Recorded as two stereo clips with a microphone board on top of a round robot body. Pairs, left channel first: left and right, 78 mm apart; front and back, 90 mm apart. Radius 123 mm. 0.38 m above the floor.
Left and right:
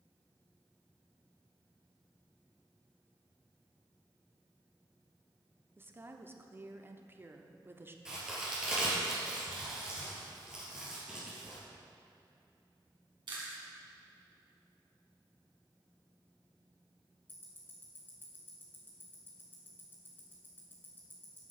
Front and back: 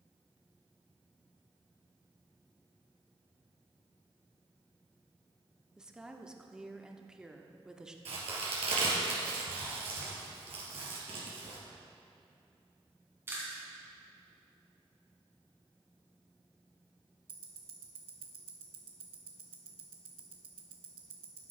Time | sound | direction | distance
5.8 | a woman speaking | 105° right | 1.0 m
8.1 | a crack | 170° right | 2.5 m
13.3 | chewing | 115° right | 2.5 m
17.3 | ticking | 155° left | 1.0 m